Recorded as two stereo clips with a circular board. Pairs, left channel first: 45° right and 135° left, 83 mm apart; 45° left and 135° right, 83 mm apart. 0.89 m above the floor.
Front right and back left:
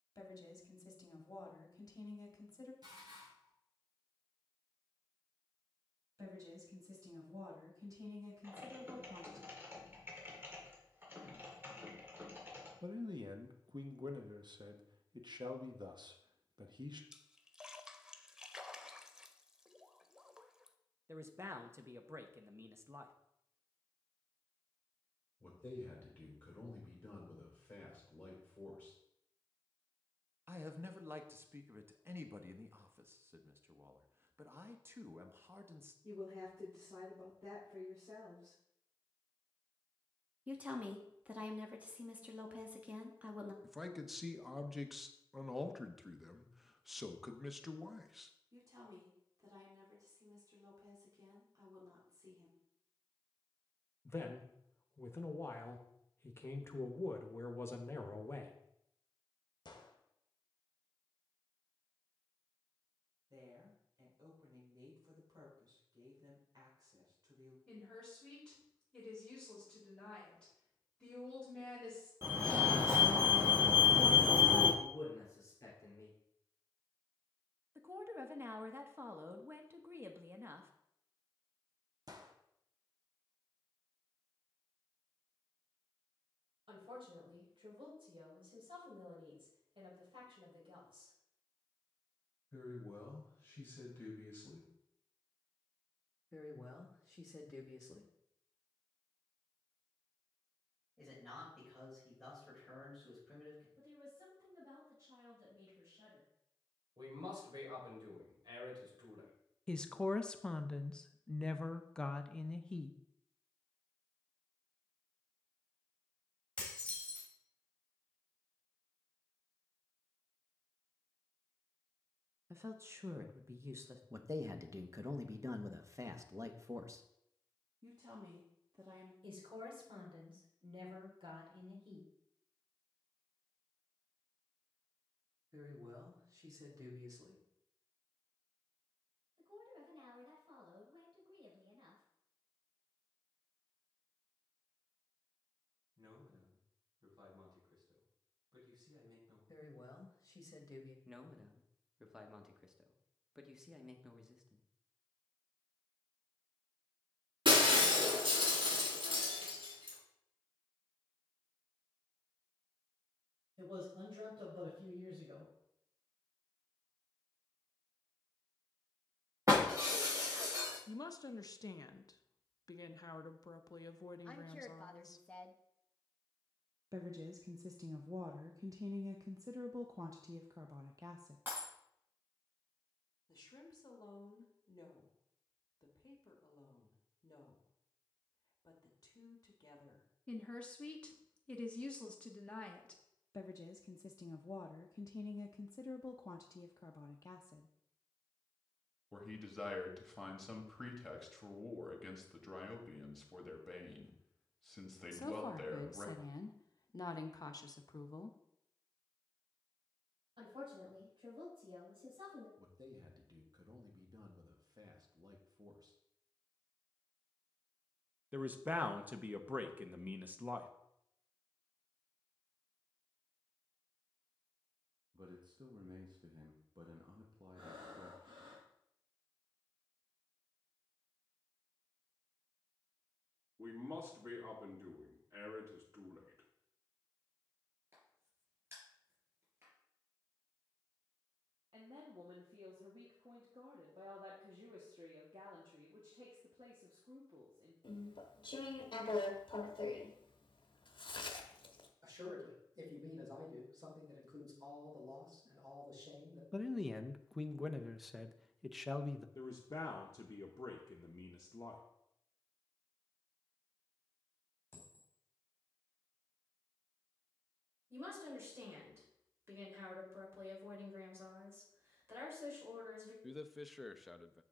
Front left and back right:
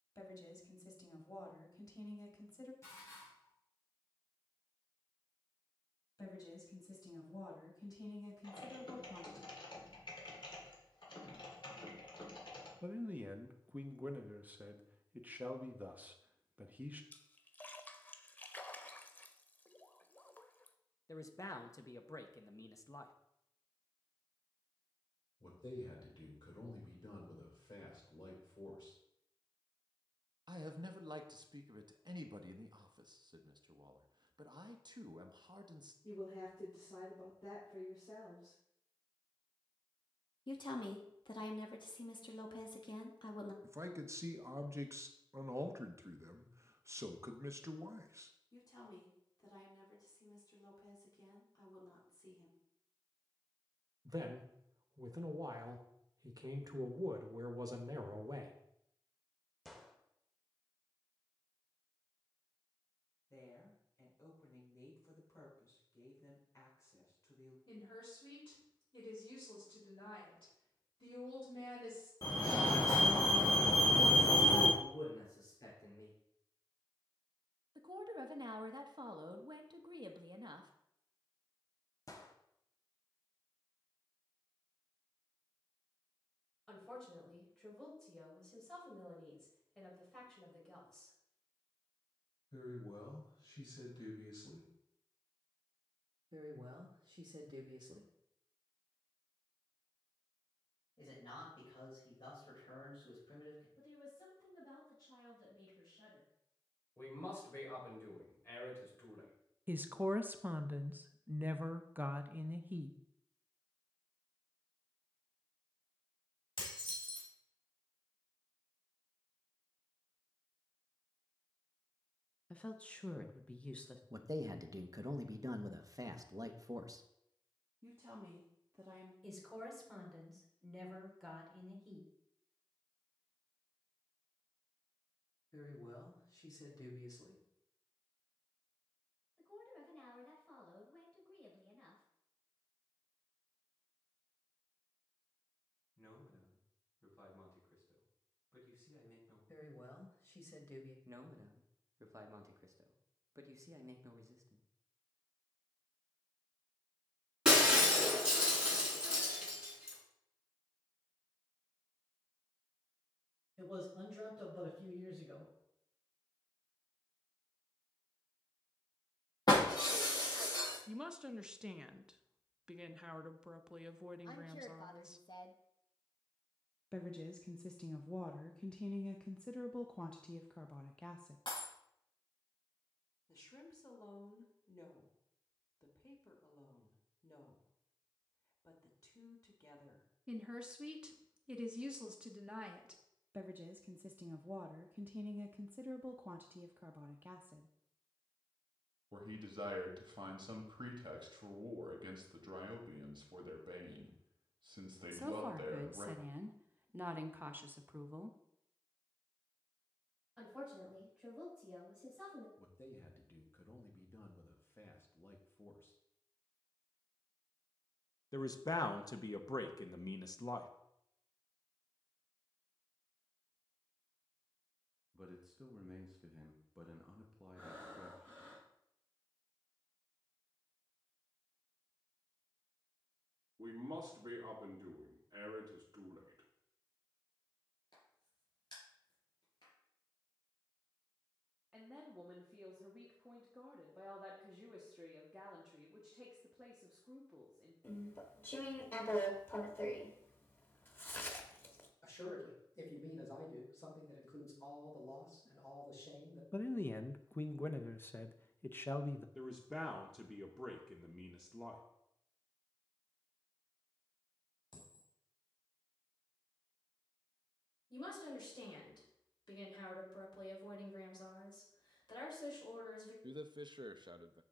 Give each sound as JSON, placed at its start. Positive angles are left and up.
{"t": 0.1, "sound": "a woman speaking", "azimuth_deg": 0, "distance_m": 1.8}
{"t": 2.8, "sound": "dishes clattering", "azimuth_deg": 100, "distance_m": 4.5}
{"t": 6.2, "sound": "a woman speaking", "azimuth_deg": 85, "distance_m": 5.0}
{"t": 8.4, "sound": "typing on a keyboard", "azimuth_deg": 70, "distance_m": 1.8}
{"t": 12.8, "sound": "a man speaking", "azimuth_deg": 155, "distance_m": 1.0}
{"t": 17.1, "sound": "a splash", "azimuth_deg": 70, "distance_m": 0.6}
{"t": 21.1, "sound": "a man speaking", "azimuth_deg": 85, "distance_m": 0.8}
{"t": 25.4, "sound": "a man speaking", "azimuth_deg": 25, "distance_m": 3.5}
{"t": 30.5, "sound": "a man speaking", "azimuth_deg": -165, "distance_m": 0.9}
{"t": 36.0, "sound": "a woman speaking", "azimuth_deg": 80, "distance_m": 3.5}
{"t": 40.5, "sound": "a woman speaking", "azimuth_deg": 65, "distance_m": 1.5}
{"t": 43.6, "sound": "a man speaking", "azimuth_deg": -140, "distance_m": 0.7}
{"t": 48.5, "sound": "a woman speaking", "azimuth_deg": 85, "distance_m": 2.5}
{"t": 54.0, "sound": "a man speaking", "azimuth_deg": -100, "distance_m": 0.9}
{"t": 59.6, "sound": "a gunshot", "azimuth_deg": -45, "distance_m": 0.9}
{"t": 63.3, "sound": "a woman speaking", "azimuth_deg": 95, "distance_m": 3.5}
{"t": 67.7, "sound": "a woman speaking", "azimuth_deg": 35, "distance_m": 4.0}
{"t": 72.2, "sound": "a fire alarm", "azimuth_deg": 80, "distance_m": 2.5}
{"t": 74.8, "sound": "a man speaking", "azimuth_deg": 5, "distance_m": 3.0}
{"t": 77.8, "sound": "a woman speaking", "azimuth_deg": -165, "distance_m": 1.0}
{"t": 82.1, "sound": "a gunshot", "azimuth_deg": 95, "distance_m": 0.9}
{"t": 86.7, "sound": "a woman speaking", "azimuth_deg": 130, "distance_m": 4.0}
{"t": 92.5, "sound": "a man speaking", "azimuth_deg": 20, "distance_m": 4.0}
{"t": 96.3, "sound": "a man speaking", "azimuth_deg": -125, "distance_m": 1.1}
{"t": 101.0, "sound": "a man speaking", "azimuth_deg": 50, "distance_m": 4.5}
{"t": 103.8, "sound": "a woman speaking", "azimuth_deg": 80, "distance_m": 5.0}
{"t": 107.0, "sound": "a man speaking", "azimuth_deg": 105, "distance_m": 4.0}
{"t": 109.7, "sound": "a woman speaking", "azimuth_deg": -110, "distance_m": 0.6}
{"t": 116.6, "sound": "dishes clattering", "azimuth_deg": 30, "distance_m": 3.0}
{"t": 122.5, "sound": "a woman speaking", "azimuth_deg": 110, "distance_m": 0.9}
{"t": 124.1, "sound": "a man speaking", "azimuth_deg": -175, "distance_m": 0.8}
{"t": 127.8, "sound": "a woman speaking", "azimuth_deg": 165, "distance_m": 1.5}
{"t": 129.2, "sound": "a woman speaking", "azimuth_deg": 135, "distance_m": 3.0}
{"t": 135.5, "sound": "a man speaking", "azimuth_deg": 90, "distance_m": 2.5}
{"t": 139.4, "sound": "a woman speaking", "azimuth_deg": 125, "distance_m": 4.0}
{"t": 146.0, "sound": "a man speaking", "azimuth_deg": 100, "distance_m": 5.0}
{"t": 149.5, "sound": "a man speaking", "azimuth_deg": -10, "distance_m": 1.5}
{"t": 151.1, "sound": "a man speaking", "azimuth_deg": -145, "distance_m": 1.1}
{"t": 157.4, "sound": "breaking glass", "azimuth_deg": 145, "distance_m": 3.0}
{"t": 163.6, "sound": "a man speaking", "azimuth_deg": 145, "distance_m": 4.0}
{"t": 169.5, "sound": "breaking glass", "azimuth_deg": 85, "distance_m": 4.0}
{"t": 170.9, "sound": "a woman speaking", "azimuth_deg": -60, "distance_m": 0.6}
{"t": 174.2, "sound": "a woman speaking", "azimuth_deg": 30, "distance_m": 1.0}
{"t": 176.9, "sound": "a woman speaking", "azimuth_deg": 120, "distance_m": 0.6}
{"t": 181.5, "sound": "breaking glass", "azimuth_deg": 70, "distance_m": 5.0}
{"t": 183.3, "sound": "a woman speaking", "azimuth_deg": 0, "distance_m": 1.4}
{"t": 190.3, "sound": "a woman speaking", "azimuth_deg": -80, "distance_m": 0.9}
{"t": 193.3, "sound": "a woman speaking", "azimuth_deg": -75, "distance_m": 0.6}
{"t": 199.1, "sound": "a man speaking", "azimuth_deg": -130, "distance_m": 1.6}
{"t": 205.1, "sound": "a woman speaking", "azimuth_deg": -75, "distance_m": 0.7}
{"t": 210.4, "sound": "a woman speaking", "azimuth_deg": 140, "distance_m": 5.0}
{"t": 212.6, "sound": "a man speaking", "azimuth_deg": 105, "distance_m": 1.3}
{"t": 218.3, "sound": "a man speaking", "azimuth_deg": 70, "distance_m": 0.7}
{"t": 225.1, "sound": "a man speaking", "azimuth_deg": 140, "distance_m": 0.9}
{"t": 227.6, "sound": "breathing", "azimuth_deg": 120, "distance_m": 5.0}
{"t": 233.6, "sound": "a man speaking", "azimuth_deg": -175, "distance_m": 2.0}
{"t": 237.9, "sound": "a crack", "azimuth_deg": 75, "distance_m": 3.5}
{"t": 241.7, "sound": "a woman speaking", "azimuth_deg": 145, "distance_m": 1.4}
{"t": 247.8, "sound": "chewing", "azimuth_deg": -20, "distance_m": 1.0}
{"t": 252.0, "sound": "a man speaking", "azimuth_deg": 95, "distance_m": 4.0}
{"t": 256.5, "sound": "a man speaking", "azimuth_deg": 45, "distance_m": 0.6}
{"t": 259.4, "sound": "a man speaking", "azimuth_deg": -35, "distance_m": 0.9}
{"t": 264.7, "sound": "a dropped coin", "azimuth_deg": 20, "distance_m": 2.0}
{"t": 267.9, "sound": "a woman speaking", "azimuth_deg": 75, "distance_m": 3.0}
{"t": 273.2, "sound": "a man speaking", "azimuth_deg": -135, "distance_m": 0.5}